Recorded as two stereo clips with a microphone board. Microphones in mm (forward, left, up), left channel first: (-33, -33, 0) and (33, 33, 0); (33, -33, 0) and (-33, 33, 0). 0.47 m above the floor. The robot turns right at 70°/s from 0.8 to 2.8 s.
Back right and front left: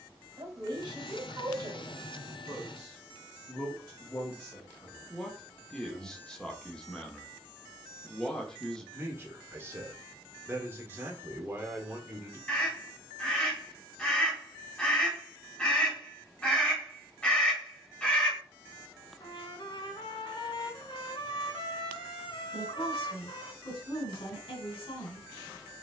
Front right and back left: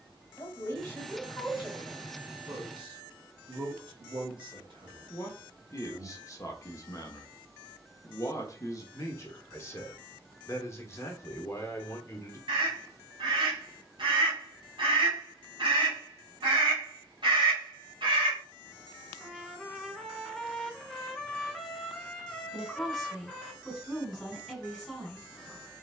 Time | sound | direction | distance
0.4 | a woman speaking | 10° left | 2.5 m
2.5 | a man speaking | 120° left | 2 m
5.1 | a man speaking | 55° right | 1.2 m
8.9 | a man speaking | 5° right | 1.3 m
12.5 | a scream | 150° left | 2.5 m
19.2 | a trumpet | 130° right | 1.0 m
22.5 | a woman speaking | 130° right | 2.5 m